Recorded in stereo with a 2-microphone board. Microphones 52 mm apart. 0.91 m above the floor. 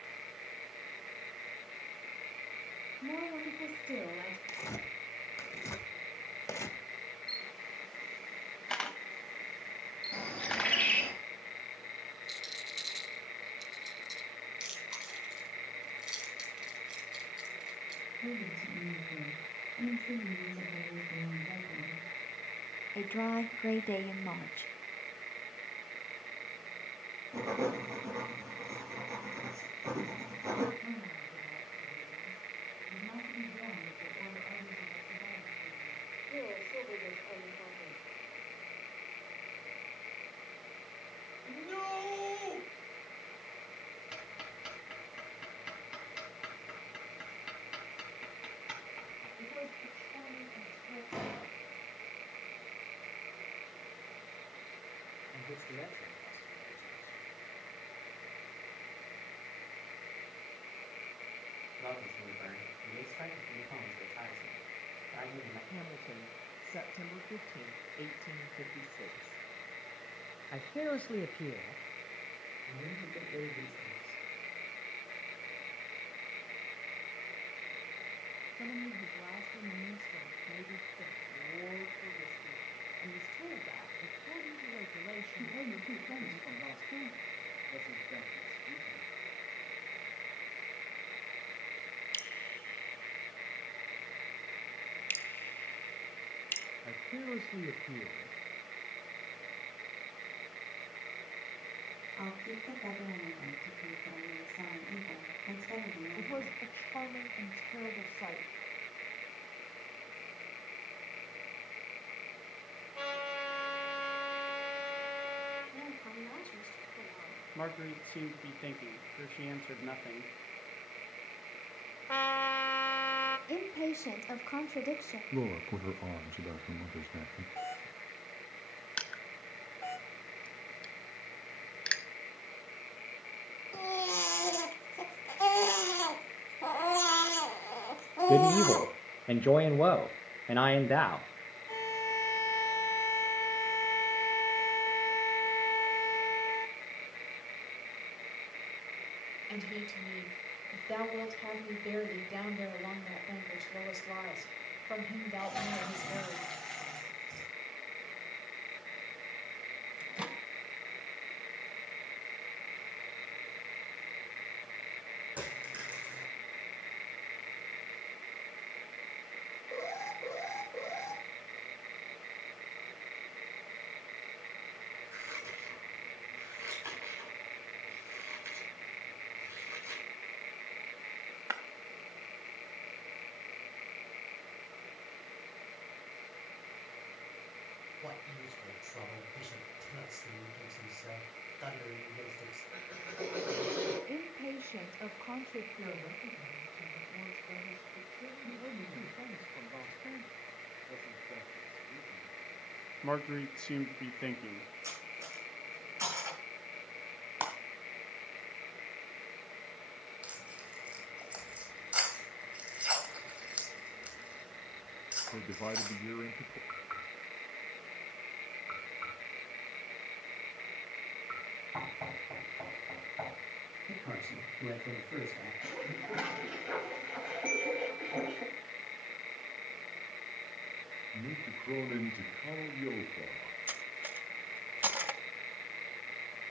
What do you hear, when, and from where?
3.0 s a woman speaking: 30° right (ahead or behind), 2 m
4.5 s tearing paper: 75° left (ahead or behind), 0.9 m
7.3 s a camera shutter: 15° left (ahead or behind), 1.0 m
10.1 s a bird: 20° left (ahead or behind), 4 m
12.3 s a rattle: centre (ahead or behind), 0.7 m
14.6 s chewing: 15° right (ahead or behind), 3.5 m
18.2 s a woman speaking: 80° right, 5 m
22.9 s a woman speaking: 45° left (ahead or behind), 0.8 m
27.3 s writing: 80° right, 6 m
30.8 s a woman speaking: 50° right (ahead or behind), 8 m
36.3 s a woman speaking: 30° left (ahead or behind), 3.5 m
41.5 s a shout: 15° left (ahead or behind), 4 m
44.1 s ticking: 15° right (ahead or behind), 3.5 m
49.4 s a woman speaking: 75° right (ahead or behind), 7 m
51.1 s a door slam: centre (ahead or behind), 5 m
55.3 s a man speaking: 60° left (ahead or behind), 3 m
61.8 s a man speaking: 70° right (ahead or behind), 5 m
65.7 s a woman speaking: 50° left (ahead or behind), 1.0 m
70.5 s a man speaking: 30° left (ahead or behind), 0.7 m
72.7 s a man speaking: 80° right, 2.5 m
78.6 s a woman speaking: 5° right (ahead or behind), 0.9 m
85.4 s a man speaking: 10° right (ahead or behind), 1.9 m
92.1 s dripping: 45° left (ahead or behind), 0.6 m
96.8 s a man speaking: 10° right (ahead or behind), 0.7 m
102.2 s a woman speaking: 60° right (ahead or behind), 7 m
106.2 s a woman speaking: 50° left (ahead or behind), 1.4 m
113.0 s a trumpet: 25° right (ahead or behind), 7.5 m
115.7 s a woman speaking: 25° left (ahead or behind), 2.5 m
117.5 s a man speaking: 35° left (ahead or behind), 0.9 m
122.1 s a trumpet: 40° left (ahead or behind), 0.7 m
123.5 s a woman speaking: 70° left (ahead or behind), 1.1 m
125.3 s a man speaking: 55° right (ahead or behind), 0.6 m
127.5 s a doorbell: 65° left (ahead or behind), 1.8 m
129.0 s crushing: 25° left (ahead or behind), 0.7 m
133.7 s a baby crying: 55° left (ahead or behind), 1.1 m
138.3 s a man speaking: 35° left (ahead or behind), 0.5 m
141.7 s a violin: 75° left (ahead or behind), 0.6 m
149.5 s a woman speaking: 5° right (ahead or behind), 3.5 m
155.4 s a toilet flushing: 10° left (ahead or behind), 1.6 m
160.0 s a microwave: 20° right (ahead or behind), 0.8 m
165.4 s a dropped coin: 30° right (ahead or behind), 6.5 m
169.7 s an alarm: 80° left, 4 m
175.1 s scissors: 65° right (ahead or behind), 6 m
181.5 s breaking glass: 90° right, 0.8 m
188.0 s a man speaking: 10° right (ahead or behind), 7 m
192.7 s a drill: 40° right (ahead or behind), 7 m
194.1 s a woman speaking: 50° right (ahead or behind), 1.0 m
195.8 s a woman speaking: 80° right, 5 m
198.4 s a man speaking: 30° right (ahead or behind), 1.2 m
203.0 s a man speaking: 20° left (ahead or behind), 0.6 m
204.8 s cutlery clinking: 75° right (ahead or behind), 7 m
207.4 s breaking glass: 45° right (ahead or behind), 1.9 m
210.2 s tearing paper: 25° right (ahead or behind), 2.5 m
215.3 s a man speaking: 40° left (ahead or behind), 0.7 m
216.7 s knocking: 20° right (ahead or behind), 6 m
221.7 s knocking: 60° right (ahead or behind), 4.5 m
223.9 s a man speaking: 65° right (ahead or behind), 8.5 m
225.6 s dishes clattering: 20° right (ahead or behind), 3.5 m
227.4 s a chime: 25° right (ahead or behind), 6.5 m
231.1 s a man speaking: 35° right (ahead or behind), 1.4 m
233.7 s cutlery clinking: 40° right (ahead or behind), 0.5 m